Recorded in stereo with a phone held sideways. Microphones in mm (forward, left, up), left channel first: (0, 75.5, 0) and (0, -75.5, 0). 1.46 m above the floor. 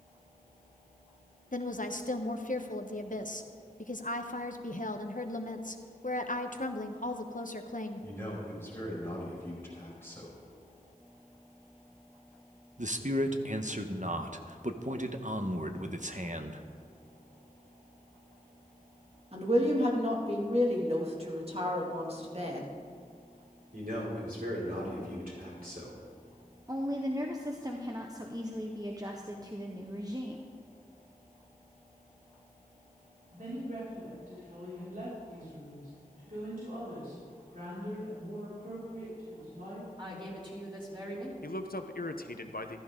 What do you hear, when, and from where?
1.5 s a woman speaking: 60° left (ahead or behind), 1.0 m
8.0 s a man speaking: 15° left (ahead or behind), 5.5 m
12.8 s a man speaking: 55° right (ahead or behind), 0.9 m
19.3 s a woman speaking: 40° right (ahead or behind), 2 m
23.7 s a man speaking: 70° right (ahead or behind), 5 m
26.7 s a woman speaking: 25° right (ahead or behind), 0.9 m
33.3 s a woman speaking: 65° right (ahead or behind), 5 m
40.0 s a woman speaking: 30° right (ahead or behind), 3 m
41.4 s a man speaking: 80° left, 0.8 m